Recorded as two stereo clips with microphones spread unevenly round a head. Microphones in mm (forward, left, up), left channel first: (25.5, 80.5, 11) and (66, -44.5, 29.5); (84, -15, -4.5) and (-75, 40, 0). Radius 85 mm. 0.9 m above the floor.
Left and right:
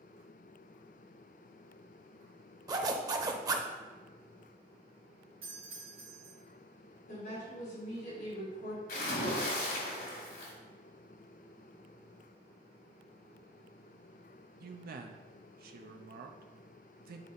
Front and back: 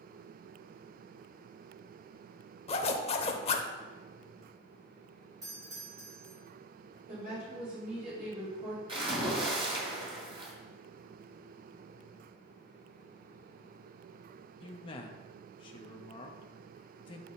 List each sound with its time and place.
2.7 s a zipper: 50° right, 0.7 m
5.4 s a doorbell: 125° right, 2.5 m
7.1 s a woman speaking: 120° left, 3.5 m
8.9 s a splash: 105° left, 2 m
14.6 s a man speaking: 80° right, 0.6 m